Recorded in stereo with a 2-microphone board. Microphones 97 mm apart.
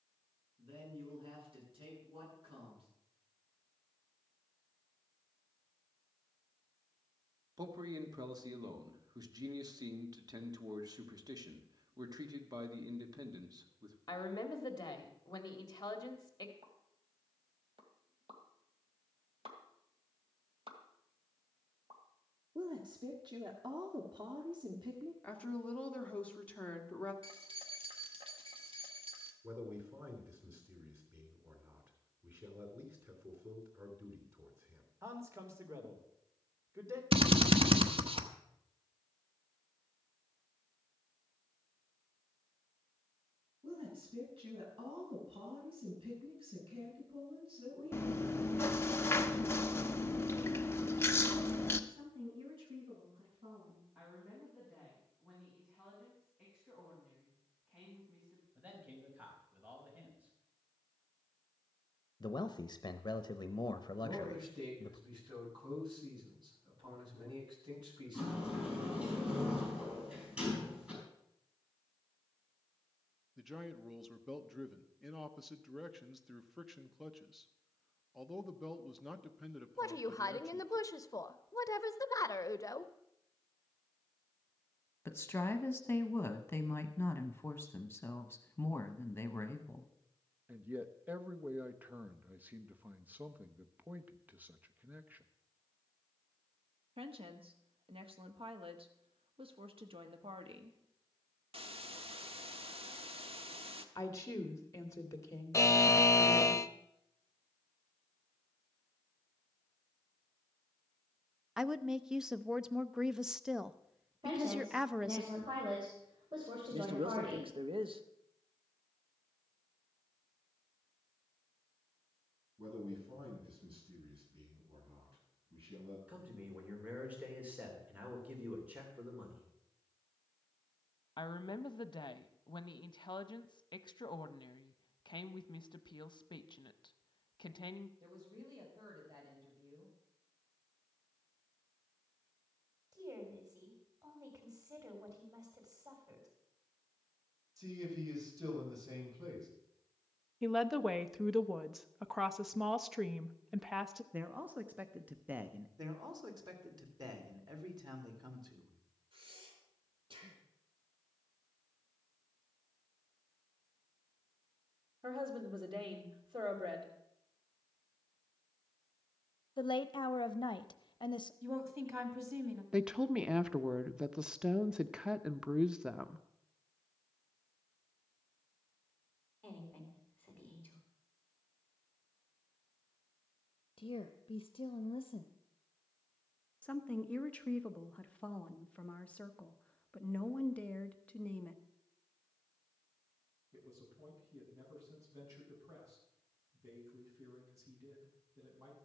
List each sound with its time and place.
0.6 s a man speaking: 65° right (ahead or behind), 9 m
7.6 s a man speaking: 40° right (ahead or behind), 1.6 m
14.1 s a woman speaking: 40° left (ahead or behind), 1.9 m
16.6 s a pop: 70° right (ahead or behind), 1.9 m
22.6 s a woman speaking: 50° right (ahead or behind), 1.6 m
25.2 s a woman speaking: 15° left (ahead or behind), 1.9 m
27.2 s keys jangling: 70° right (ahead or behind), 1.7 m
29.4 s a man speaking: 35° right (ahead or behind), 3 m
35.0 s a man speaking: 30° right (ahead or behind), 2.5 m
37.1 s a drill: 75° right (ahead or behind), 0.9 m
43.6 s a woman speaking: 70° right (ahead or behind), 9 m
47.9 s chewing: 25° left (ahead or behind), 0.7 m
51.9 s a woman speaking: 60° right (ahead or behind), 9.5 m
54.0 s a woman speaking: 20° right (ahead or behind), 6.5 m
58.5 s a man speaking: 15° right (ahead or behind), 4.5 m
62.2 s a man speaking: 45° left (ahead or behind), 0.7 m
64.0 s a man speaking: 50° right (ahead or behind), 8.5 m
68.1 s a sliding door: 10° right (ahead or behind), 7 m
73.4 s a man speaking: centre (ahead or behind), 1.0 m
79.8 s a woman speaking: 35° left (ahead or behind), 0.7 m
85.0 s a woman speaking: 20° left (ahead or behind), 0.9 m
90.5 s a man speaking: 20° right (ahead or behind), 1.0 m
97.0 s a woman speaking: 70° right (ahead or behind), 1.5 m
101.5 s a hiss: 80° right, 1.0 m
104.0 s a woman speaking: 35° left (ahead or behind), 2 m
105.5 s a buzzer: 30° left (ahead or behind), 0.6 m
111.6 s a woman speaking: 5° right (ahead or behind), 0.5 m
114.2 s a woman speaking: 55° right (ahead or behind), 3.5 m
116.7 s a man speaking: 65° right (ahead or behind), 1.1 m
122.6 s a man speaking: 65° right (ahead or behind), 10 m
126.1 s a man speaking: 15° right (ahead or behind), 3 m
131.2 s a woman speaking: 50° left (ahead or behind), 0.7 m
138.0 s a woman speaking: 40° right (ahead or behind), 5 m
142.9 s a woman speaking: 40° right (ahead or behind), 3 m
147.6 s a man speaking: 35° right (ahead or behind), 5 m
150.4 s a woman speaking: centre (ahead or behind), 0.8 m
154.1 s a man speaking: 15° right (ahead or behind), 0.6 m
155.8 s a man speaking: 45° right (ahead or behind), 2.5 m
159.1 s breathing: 60° right (ahead or behind), 3.5 m
165.0 s a woman speaking: 55° right (ahead or behind), 3 m
169.6 s a woman speaking: 55° left (ahead or behind), 0.7 m
171.4 s a woman speaking: 30° right (ahead or behind), 2 m
172.7 s a woman speaking: 10° right (ahead or behind), 0.5 m
179.4 s a woman speaking: 20° left (ahead or behind), 4 m
183.8 s a woman speaking: 70° left (ahead or behind), 0.7 m
186.6 s a woman speaking: 15° left (ahead or behind), 1.1 m
193.5 s a man speaking: 30° right (ahead or behind), 7 m